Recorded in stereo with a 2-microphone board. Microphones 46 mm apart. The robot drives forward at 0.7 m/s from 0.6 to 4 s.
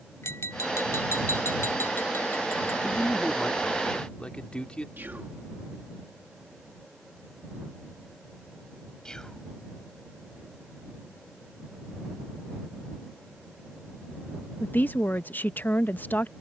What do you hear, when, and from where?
0.2 s tapping: 70° left (ahead or behind); by 2.8 s 50° left (ahead or behind)
2.8 s a man speaking: 35° left (ahead or behind); by 4.9 s 20° left (ahead or behind)
5.0 s whispering: 50° right (ahead or behind)
9.1 s whispering: 15° left (ahead or behind)
14.6 s a woman speaking: 45° left (ahead or behind)